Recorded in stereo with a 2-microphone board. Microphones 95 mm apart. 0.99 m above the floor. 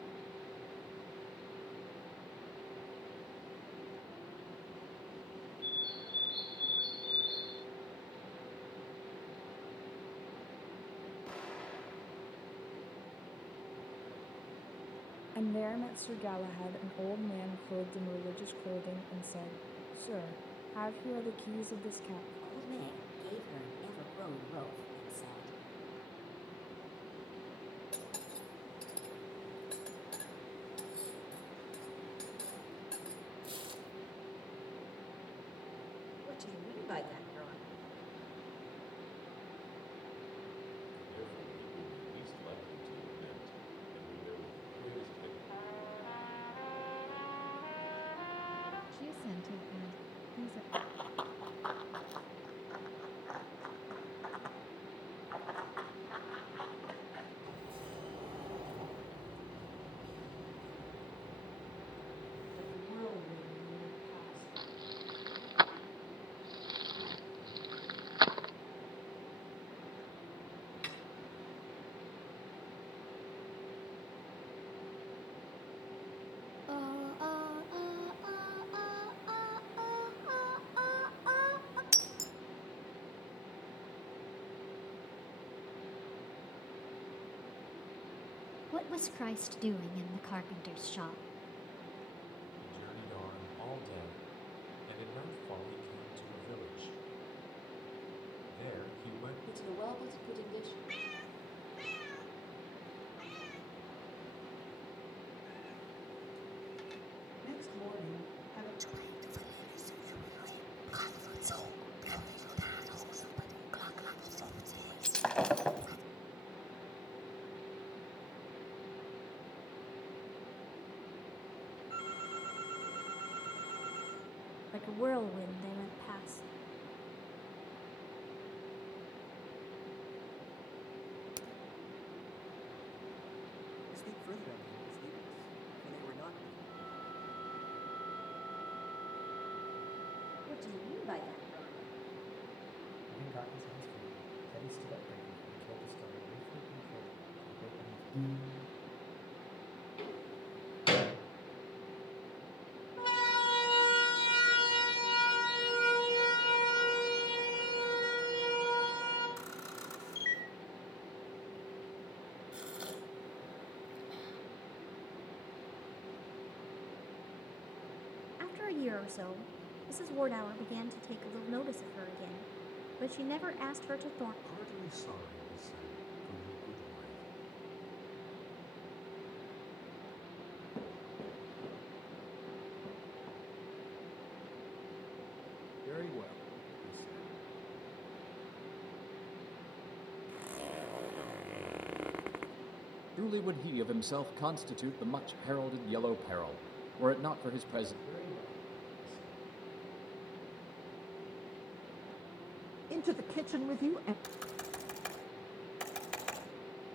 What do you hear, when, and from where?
5.6 s a bird: 60° right (ahead or behind), 1.2 m
11.3 s an explosion: 10° left (ahead or behind), 1.6 m
15.3 s a woman speaking: 20° left (ahead or behind), 0.8 m
22.3 s a woman speaking: 50° left (ahead or behind), 3.5 m
27.9 s cutlery clinking: 10° left (ahead or behind), 2.5 m
33.4 s tearing paper: 80° right, 2.5 m
36.2 s a woman speaking: 5° right (ahead or behind), 4.5 m
40.9 s a man speaking: 55° left (ahead or behind), 4.5 m
45.5 s a trumpet: 75° left (ahead or behind), 3 m
48.9 s a woman speaking: 5° right (ahead or behind), 0.8 m
50.7 s running footsteps: 20° left (ahead or behind), 1.1 m; by 57.3 s 5° left (ahead or behind), 5 m
57.4 s a sliding door: 75° right (ahead or behind), 3 m
62.6 s a woman speaking: 60° left (ahead or behind), 8.5 m
64.6 s keys jangling: 50° right (ahead or behind), 0.6 m
70.8 s a snare drum: 15° left (ahead or behind), 4.5 m
76.7 s singing: 70° right (ahead or behind), 0.9 m
81.9 s breaking glass: 35° right (ahead or behind), 0.7 m
88.7 s a woman speaking: 10° left (ahead or behind), 1.2 m
92.6 s a man speaking: 75° left (ahead or behind), 4 m
99.5 s a woman speaking: 60° left (ahead or behind), 2.5 m
100.9 s a cat meowing: 5° left (ahead or behind), 1.3 m
107.4 s a woman speaking: 25° left (ahead or behind), 6 m
108.8 s whispering: 40° right (ahead or behind), 0.8 m
115.0 s breaking glass: 10° left (ahead or behind), 1.1 m
121.9 s a phone ringing: 90° left, 3 m
124.7 s a woman speaking: 25° left (ahead or behind), 1.3 m
131.4 s a finger snap: 55° right (ahead or behind), 0.6 m
133.9 s a man speaking: 35° left (ahead or behind), 1.8 m
136.7 s a flute: 75° left (ahead or behind), 7.5 m
140.5 s a woman speaking: centre (ahead or behind), 2.5 m
143.1 s a man speaking: 20° left (ahead or behind), 5 m
148.1 s a piano: 50° left (ahead or behind), 3.5 m
150.0 s a door slam: 80° left, 7 m
153.0 s a siren: 65° left (ahead or behind), 2 m; by 159.3 s 50° left (ahead or behind), 6.5 m
159.4 s a camera shutter: 35° left (ahead or behind), 3.5 m
162.5 s a gasp: 10° right (ahead or behind), 4 m
168.4 s a woman speaking: 25° right (ahead or behind), 1.5 m
174.4 s a man speaking: 40° left (ahead or behind), 2.5 m
180.4 s knocking: 45° left (ahead or behind), 5.5 m
185.8 s a man speaking: 20° left (ahead or behind), 1.1 m
190.3 s a zipper: 20° right (ahead or behind), 0.6 m
193.2 s a man speaking: 55° right (ahead or behind), 1.0 m
198.0 s a man speaking: 60° left (ahead or behind), 6.5 m
202.9 s a woman speaking: 25° right (ahead or behind), 0.6 m
204.2 s typing on a keyboard: 10° left (ahead or behind), 5 m